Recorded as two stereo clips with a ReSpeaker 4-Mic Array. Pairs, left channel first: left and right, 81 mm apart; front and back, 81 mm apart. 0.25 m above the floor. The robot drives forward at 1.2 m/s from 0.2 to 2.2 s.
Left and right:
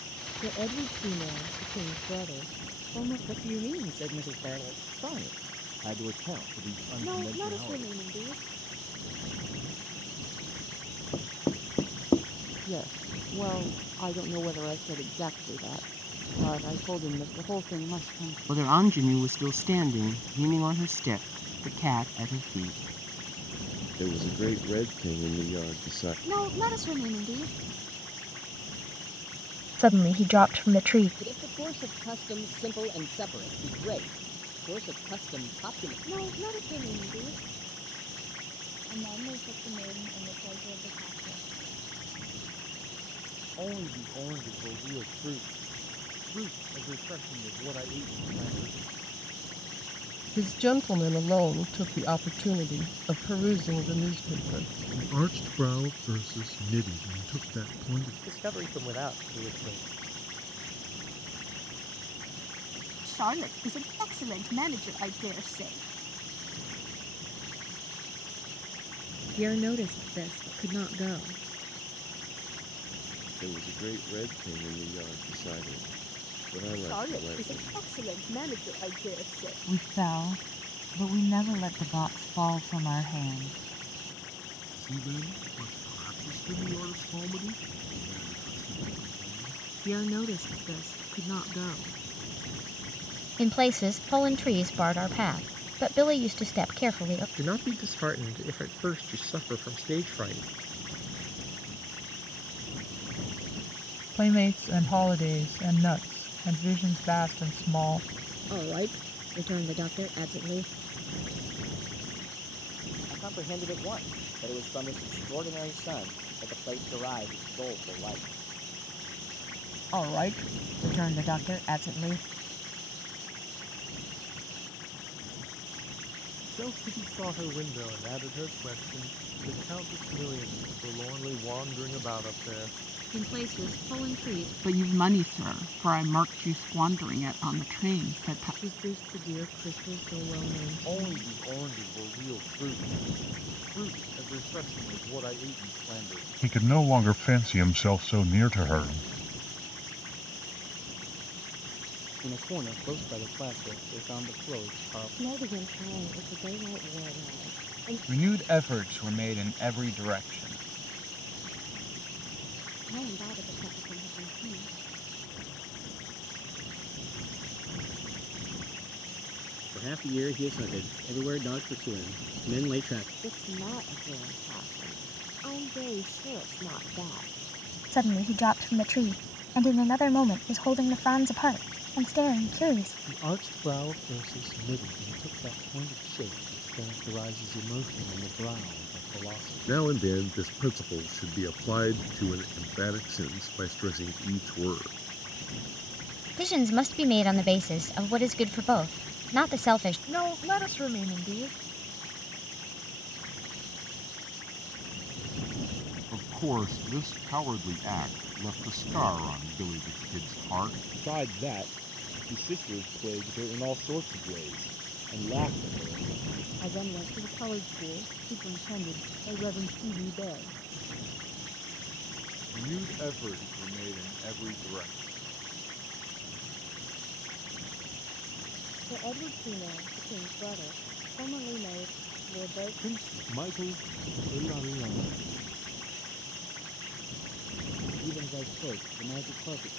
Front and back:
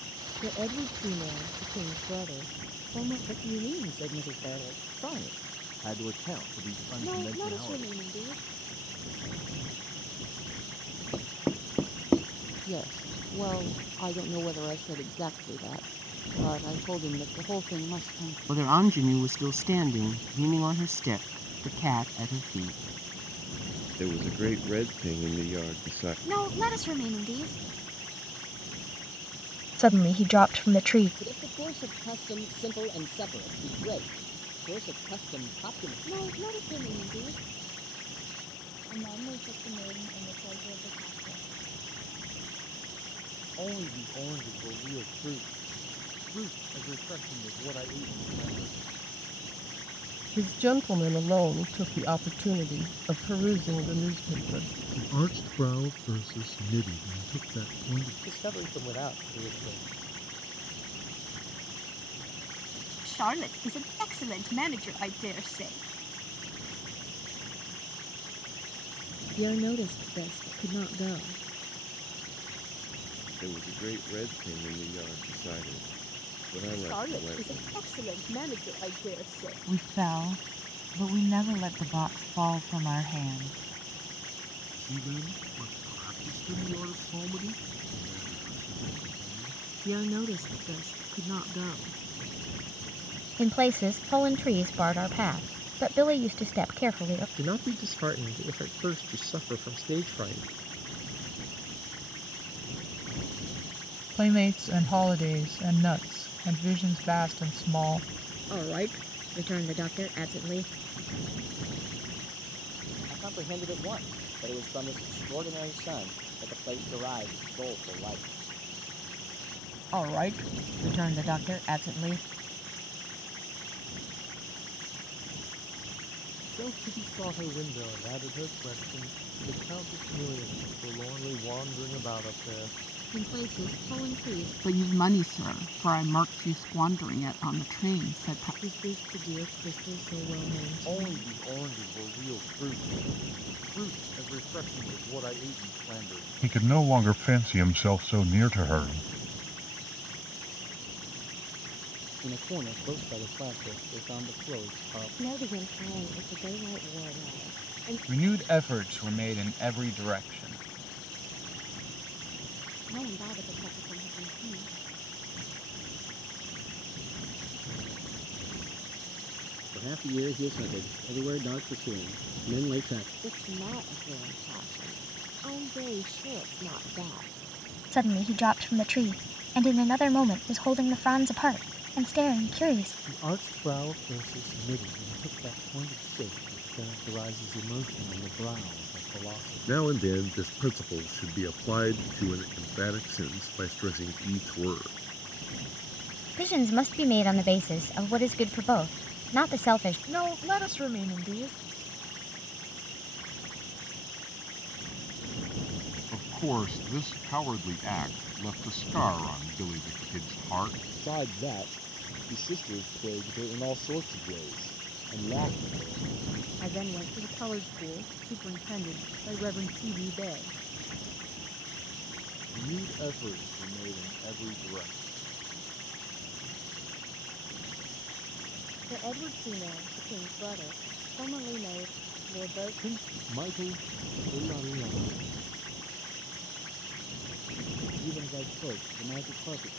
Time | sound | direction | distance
0.4 | a woman speaking | 110° left | ?
3.3 | a man speaking | 5° left | ?
4.9 | a man speaking | 70° right | ?
7.0 | a woman speaking | 25° right | ?
11.1 | knocking | 80° left | ?
12.7 | a woman speaking | 40° left | ?
18.5 | a woman speaking | 135° right | ?
24.0 | a man speaking | 110° left | ?
26.2 | a woman speaking | 95° right | ?
29.8 | a woman speaking | 70° right | ?
31.2 | a man speaking | 10° left | ?
36.0 | a woman speaking | 30° left | ?
38.9 | a woman speaking | 30° right | ?
43.6 | a man speaking | 45° right | ?
50.4 | a woman speaking | 155° left | ?
55.0 | a man speaking | 5° right | ?
58.3 | a man speaking | 15° right | ?
63.0 | a woman speaking | 85° right | ?
69.4 | a woman speaking | 15° right | ?
73.4 | a man speaking | 55° left | ?
76.8 | a woman speaking | 45° left | ?
79.7 | a woman speaking | 115° left | ?
84.8 | a man speaking | 130° left | ?
89.8 | a woman speaking | 140° left | ?
93.4 | a woman speaking | 175° right | ?
97.4 | a man speaking | 165° right | ?
104.2 | a woman speaking | 105° left | ?
108.5 | a woman speaking | 100° right | ?
113.1 | a man speaking | 140° left | ?
119.9 | a woman speaking | 120° left | ?
126.5 | a man speaking | straight ahead | ?
133.1 | a woman speaking | 5° left | ?
134.6 | a woman speaking | 30° right | ?
138.6 | a woman speaking | 20° left | ?
140.8 | a man speaking | 50° left | ?
146.4 | a man speaking | 150° left | ?
152.2 | a man speaking | 175° left | ?
155.2 | a woman speaking | 75° right | ?
158.1 | a man speaking | 125° right | ?
162.9 | a woman speaking | 70° left | ?
169.8 | a man speaking | straight behind | ?
173.2 | a woman speaking | 140° left | ?
177.9 | a woman speaking | 95° left | ?
183.1 | a man speaking | 55° left | ?
189.7 | a man speaking | 50° left | ?
196.4 | a woman speaking | 10° right | ?
200.1 | a woman speaking | 125° left | ?
206.1 | a man speaking | 75° right | ?
211.0 | a man speaking | 20° right | ?
216.6 | a woman speaking | 85° left | ?
222.5 | a man speaking | 10° left | ?
228.9 | a woman speaking | 95° left | ?
232.8 | a man speaking | 150° left | ?
238.0 | a man speaking | 60° left | ?